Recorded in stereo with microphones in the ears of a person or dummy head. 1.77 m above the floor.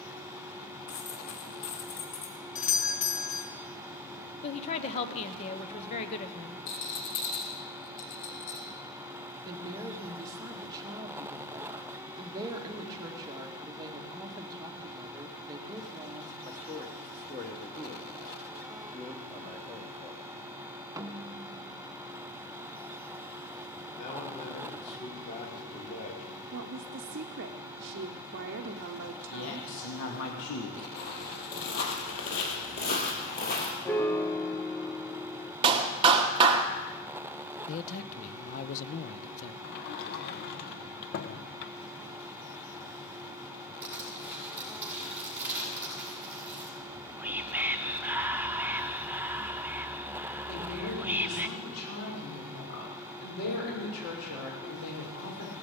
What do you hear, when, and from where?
0.9 s a dropped coin: 60° left (ahead or behind), 3 m
2.5 s a doorbell: 35° left (ahead or behind), 0.6 m
4.4 s a woman speaking: 35° left (ahead or behind), 1.2 m
6.7 s a rattle: 55° left (ahead or behind), 2.5 m
9.4 s a woman speaking: 20° right (ahead or behind), 1.9 m
16.4 s a man speaking: 15° left (ahead or behind), 0.9 m
21.0 s a snare drum: 15° right (ahead or behind), 0.6 m
23.9 s a man speaking: 35° left (ahead or behind), 3.5 m
26.5 s a woman speaking: 50° right (ahead or behind), 0.6 m
29.3 s a woman speaking: 70° left (ahead or behind), 2 m
31.0 s footsteps: 55° left (ahead or behind), 3 m; by 33.8 s 45° left (ahead or behind), 2.5 m
33.9 s a piano: 10° left (ahead or behind), 0.7 m
35.6 s a clap: 30° right (ahead or behind), 1.1 m
37.7 s a man speaking: 40° left (ahead or behind), 0.5 m
39.6 s a sliding door: 50° left (ahead or behind), 1.0 m
43.8 s crushing: 10° right (ahead or behind), 8 m
46.8 s whispering: 5° right (ahead or behind), 0.7 m
50.5 s a woman speaking: 75° left (ahead or behind), 6 m